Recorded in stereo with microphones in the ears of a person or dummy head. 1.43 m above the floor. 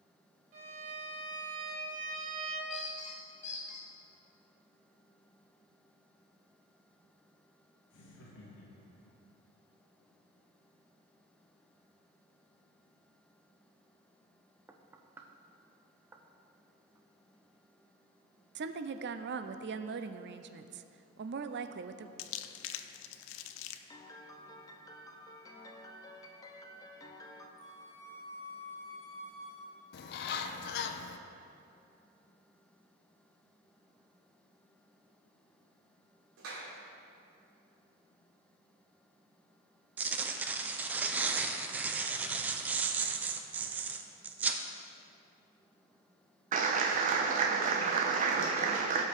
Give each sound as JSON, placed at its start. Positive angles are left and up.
{"t": 0.5, "sound": "a violin", "side_deg": -40, "distance_m": 2.5}
{"t": 2.7, "sound": "a squeak", "side_deg": 35, "distance_m": 0.9}
{"t": 7.9, "sound": "laughter", "side_deg": 70, "distance_m": 1.9}
{"t": 14.7, "sound": "knocking", "side_deg": -20, "distance_m": 0.7}
{"t": 18.6, "sound": "a woman speaking", "side_deg": -60, "distance_m": 0.5}
{"t": 22.2, "sound": "crumpling", "side_deg": 75, "distance_m": 0.6}
{"t": 23.9, "sound": "a piano", "side_deg": 25, "distance_m": 0.6}
{"t": 27.6, "sound": "a flute", "side_deg": -85, "distance_m": 1.3}
{"t": 29.9, "sound": "a bird", "side_deg": 65, "distance_m": 0.6}
{"t": 36.4, "sound": "a clap", "side_deg": -75, "distance_m": 2.5}
{"t": 40.0, "sound": "tearing paper", "side_deg": -5, "distance_m": 0.6}
{"t": 46.5, "sound": "a clap", "side_deg": -55, "distance_m": 0.9}